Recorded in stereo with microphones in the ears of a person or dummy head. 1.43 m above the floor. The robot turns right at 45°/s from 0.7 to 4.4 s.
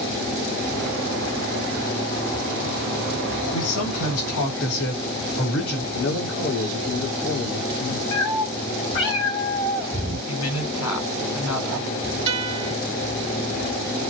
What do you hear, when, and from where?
3.5 s a man speaking: 75° left, 3 m; by 5.8 s 115° left, 3 m
5.9 s a man speaking: 60° left (ahead or behind), 1.9 m
8.1 s a cat meowing: 20° left (ahead or behind), 1.4 m
10.3 s a woman speaking: 80° left, 1.9 m
12.3 s a guitar: 25° right (ahead or behind), 1.8 m